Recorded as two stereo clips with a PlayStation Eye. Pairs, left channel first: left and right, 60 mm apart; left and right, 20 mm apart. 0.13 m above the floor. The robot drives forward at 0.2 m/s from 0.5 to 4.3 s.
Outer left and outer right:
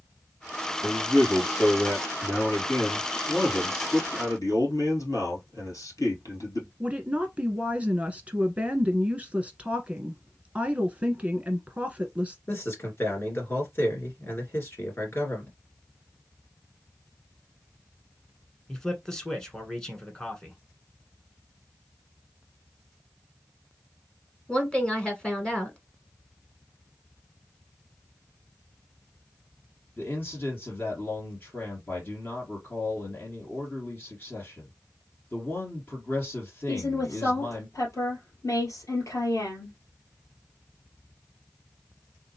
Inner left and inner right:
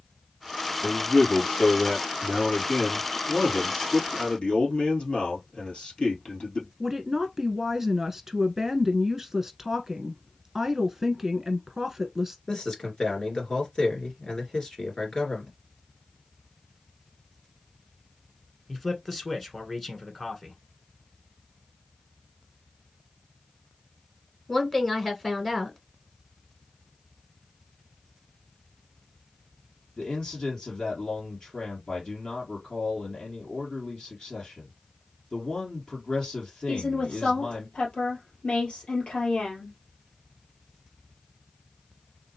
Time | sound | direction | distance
0.8 | a man speaking | 65° left (ahead or behind) | 3 m
6.8 | a woman speaking | 20° right (ahead or behind) | 1.1 m
12.5 | a man speaking | 35° left (ahead or behind) | 2.0 m
18.7 | a man speaking | 10° left (ahead or behind) | 1.1 m
24.5 | a woman speaking | 15° left (ahead or behind) | 1.0 m
30.0 | a man speaking | 35° left (ahead or behind) | 3.5 m
36.7 | a woman speaking | 65° left (ahead or behind) | 2.5 m